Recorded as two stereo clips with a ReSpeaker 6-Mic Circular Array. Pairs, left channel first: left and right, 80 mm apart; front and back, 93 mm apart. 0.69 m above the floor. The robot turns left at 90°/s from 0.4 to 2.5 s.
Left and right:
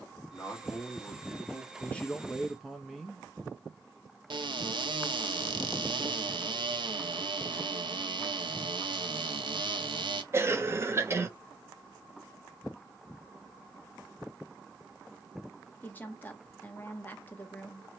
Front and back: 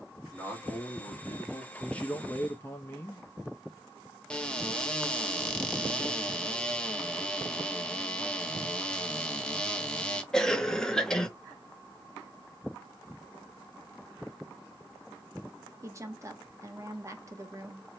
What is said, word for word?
not only repeatable, since you don't lay it upon me. He jumped up and ran back to the room.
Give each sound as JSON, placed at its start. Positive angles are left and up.
{"t": 0.3, "sound": "a man speaking", "azimuth_deg": 70, "distance_m": 1.6}
{"t": 1.8, "sound": "a man speaking", "azimuth_deg": 60, "distance_m": 0.5}
{"t": 4.3, "sound": "a cupboard door", "azimuth_deg": -80, "distance_m": 0.7}
{"t": 10.3, "sound": "a cough", "azimuth_deg": -80, "distance_m": 0.7}
{"t": 15.8, "sound": "a woman speaking", "azimuth_deg": 145, "distance_m": 1.0}